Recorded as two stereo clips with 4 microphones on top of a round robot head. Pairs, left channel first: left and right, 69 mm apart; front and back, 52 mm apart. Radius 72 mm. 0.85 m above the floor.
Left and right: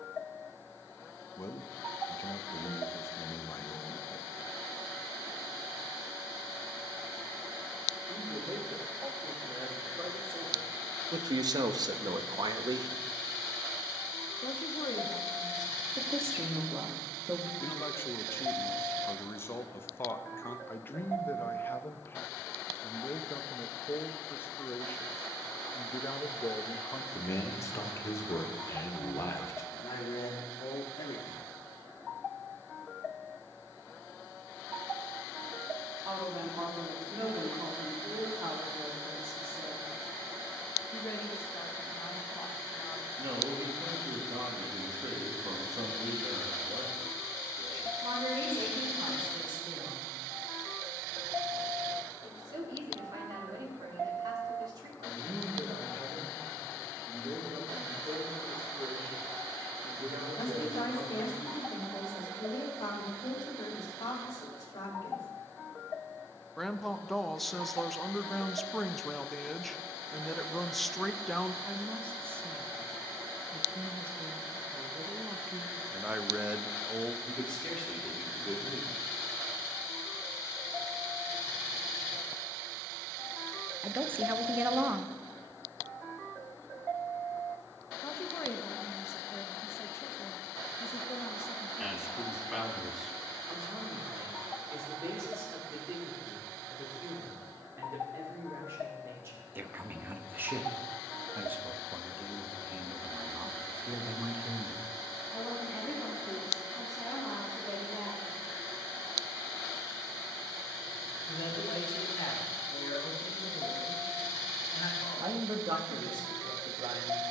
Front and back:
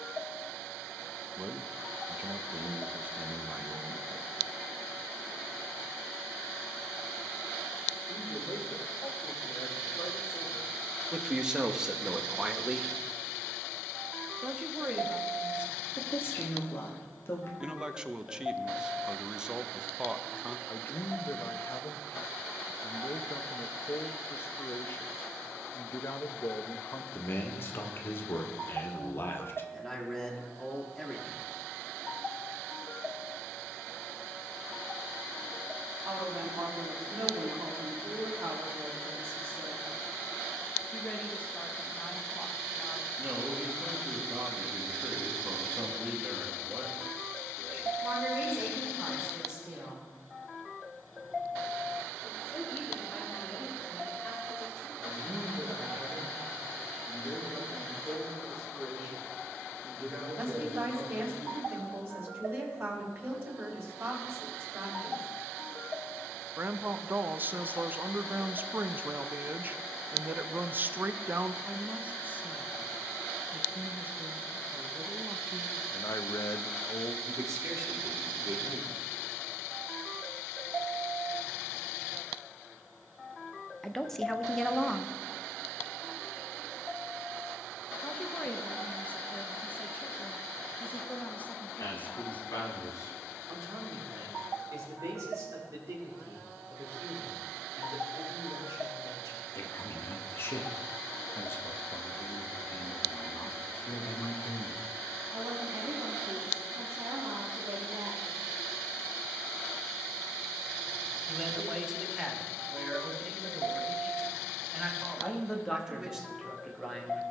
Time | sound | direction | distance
1.4 | a man speaking | 130° left | 0.6 m
8.1 | a man speaking | 50° right | 2.5 m
11.1 | a man speaking | 105° right | 0.7 m
14.4 | a woman speaking | 115° left | 1.3 m
15.9 | a woman speaking | 40° right | 1.4 m
17.6 | a man speaking | 115° left | 0.8 m
20.7 | a man speaking | 35° left | 0.8 m
27.1 | a man speaking | 40° left | 1.4 m
29.7 | a man speaking | 90° left | 1.7 m
36.0 | a woman speaking | 140° right | 2.5 m
40.9 | a woman speaking | 50° left | 1.4 m
43.2 | a man speaking | 115° right | 1.8 m
48.0 | a woman speaking | 100° right | 3.5 m
52.2 | a woman speaking | 70° right | 3 m
55.0 | a man speaking | 100° right | 4 m
60.4 | a woman speaking | 135° left | 3.5 m
66.6 | a woman speaking | 175° left | 0.6 m
71.7 | a woman speaking | 135° right | 0.8 m
75.9 | a man speaking | 15° right | 0.7 m
77.3 | a man speaking | 165° left | 2 m
83.8 | a woman speaking | 75° right | 0.7 m
88.0 | a woman speaking | 50° left | 1.0 m
91.8 | a man speaking | 10° right | 3 m
93.5 | a man speaking | 145° right | 2 m
99.5 | a man speaking | 35° right | 1.0 m
105.3 | a woman speaking | 175° left | 2.0 m
111.3 | a man speaking | 105° left | 2.5 m
115.2 | a man speaking | 85° right | 1.3 m